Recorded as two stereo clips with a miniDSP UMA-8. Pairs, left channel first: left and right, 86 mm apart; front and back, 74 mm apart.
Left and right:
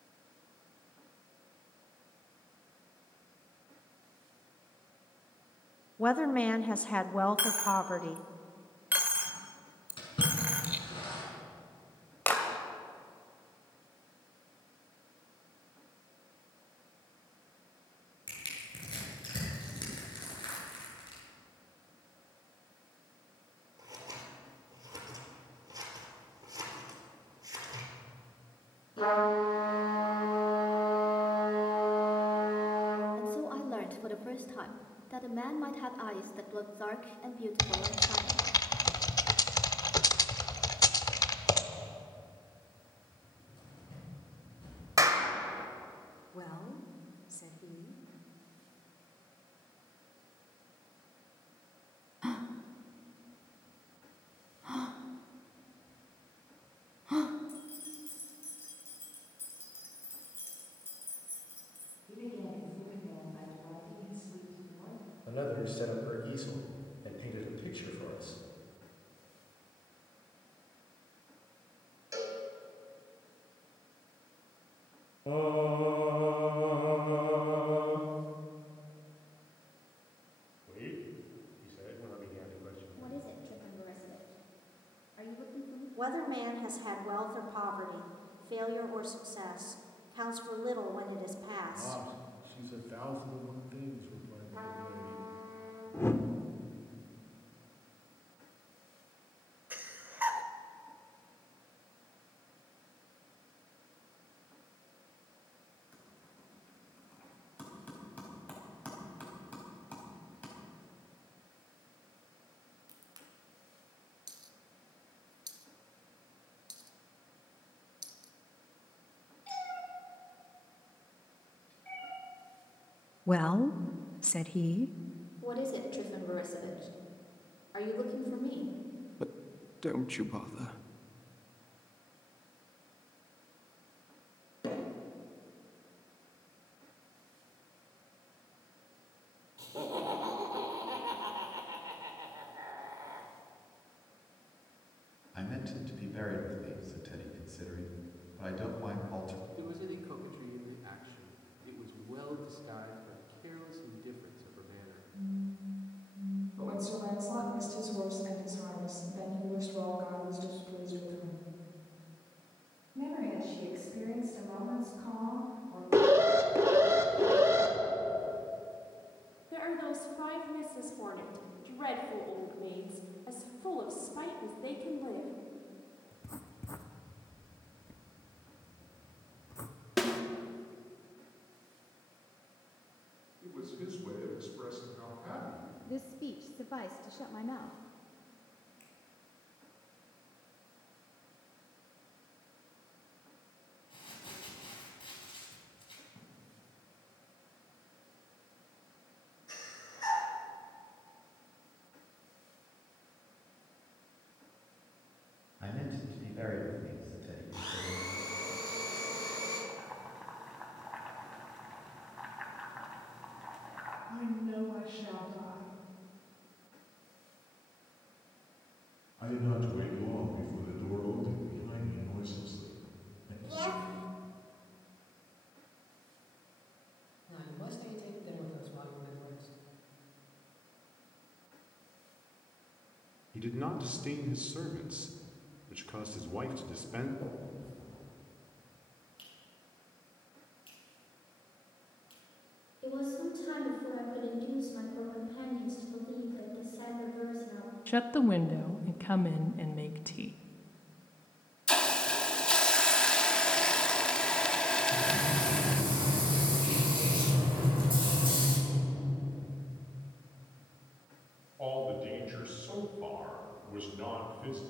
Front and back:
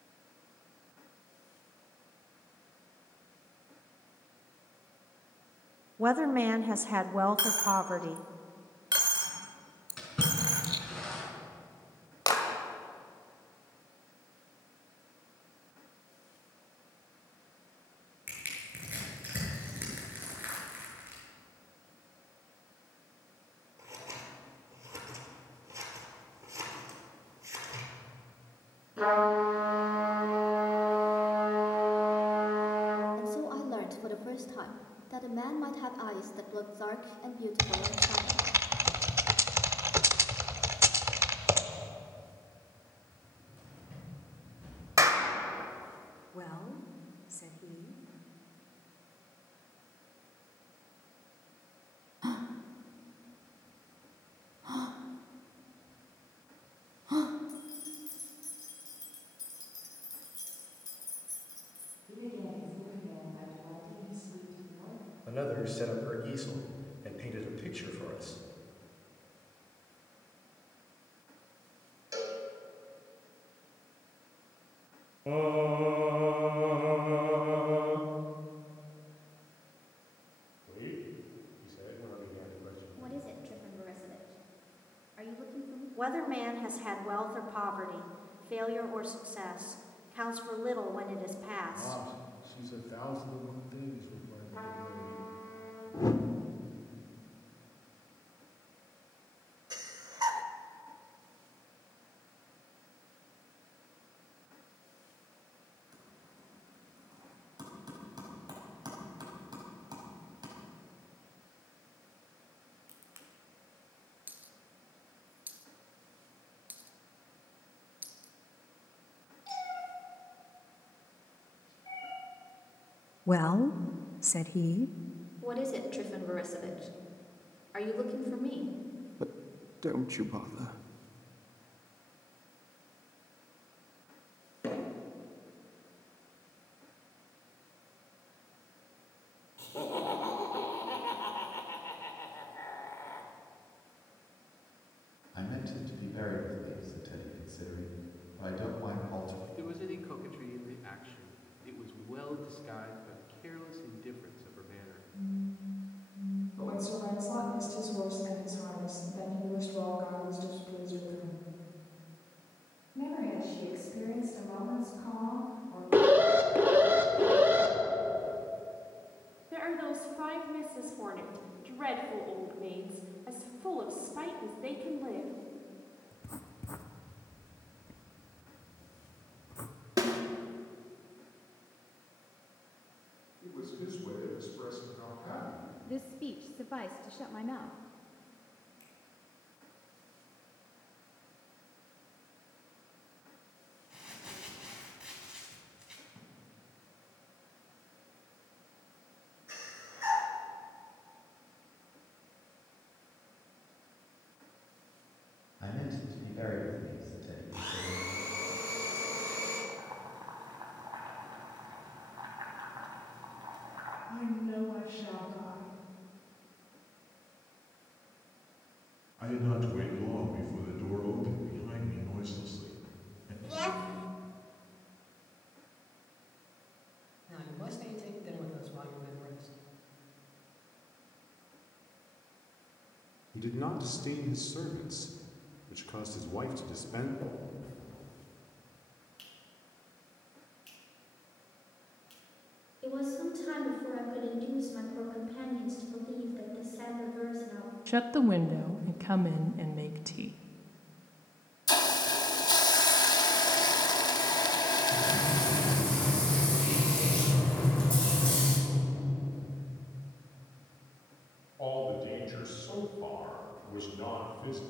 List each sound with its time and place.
6.0 s a woman speaking: 155° left, 0.6 m
7.4 s a dropped coin: 160° right, 1.1 m
10.0 s a splash: 85° left, 6 m
12.3 s a clap: 25° left, 2.5 m
18.3 s crushing: 120° left, 6.5 m
23.8 s scissors: 135° right, 4 m
29.0 s a trumpet: 110° left, 7.5 m
33.2 s a woman speaking: 20° left, 1.2 m
37.6 s typing on a keyboard: 130° left, 0.6 m
43.1 s a cupboard door: 115° left, 8.5 m
45.0 s a clap: 140° right, 2.5 m
46.3 s a woman speaking: 50° left, 1.6 m
52.2 s a gasp: 170° right, 1.3 m
57.5 s keys jangling: 25° left, 3.5 m
62.1 s a woman speaking: 160° left, 7 m
65.3 s a man speaking: 85° left, 3.5 m
72.1 s a cowbell: 140° right, 2.5 m
75.3 s singing: 110° left, 2.5 m
80.7 s a man speaking: 20° left, 3.5 m
83.0 s a woman speaking: 100° left, 1.5 m
86.0 s a woman speaking: 110° right, 1.7 m
91.7 s a man speaking: 30° right, 3 m
94.5 s a trumpet: 45° right, 3 m
95.9 s a whoosh: 30° left, 1.0 m
99.7 s breathing: 160° right, 1.1 m
105.9 s typing on a keyboard: 165° left, 4.5 m
112.9 s a crack: 130° right, 2.5 m
114.3 s a dropped coin: 115° right, 1.3 m
119.5 s a cat meowing: 15° left, 5 m
123.3 s a woman speaking: 20° left, 0.5 m
125.4 s a woman speaking: 80° left, 2.5 m
129.2 s a man speaking: straight behind, 0.6 m
134.6 s hammering: 60° left, 4.5 m
139.6 s laughter: 45° right, 2.5 m
145.3 s a man speaking: 5° left, 4.5 m
149.5 s a man speaking: 70° right, 2 m
155.1 s a phone buzzing: 85° right, 3 m
156.6 s a woman speaking: 40° right, 7.5 m
162.9 s a woman speaking: 45° right, 5 m
165.9 s an alarm: 130° right, 1.5 m
169.5 s a woman speaking: 110° left, 2.0 m
176.1 s writing: 40° left, 0.9 m
180.0 s a snare drum: straight behind, 1.8 m
183.4 s a man speaking: 10° right, 7 m
185.9 s a woman speaking: 65° left, 0.8 m
188.8 s a finger snap: 30° left, 5.5 m
193.9 s crumpling: 100° left, 4.5 m
199.5 s breathing: 130° left, 8 m
205.6 s a man speaking: 25° right, 3 m
207.5 s a blender: 130° left, 7.5 m
209.7 s boiling: 175° right, 3.5 m
214.1 s a woman speaking: 55° right, 6.5 m
219.2 s a man speaking: 90° left, 6 m
223.4 s a child speaking: 100° right, 1.7 m
227.3 s a man speaking: 100° left, 3.5 m
233.3 s a man speaking: 15° right, 1.8 m
237.2 s a finger snap: 90° left, 7 m
242.8 s a woman speaking: 85° left, 3 m
247.9 s a woman speaking: 150° left, 0.6 m
251.7 s a hiss: 10° left, 0.8 m
254.9 s frying: 75° right, 8 m
261.6 s a man speaking: 15° right, 5 m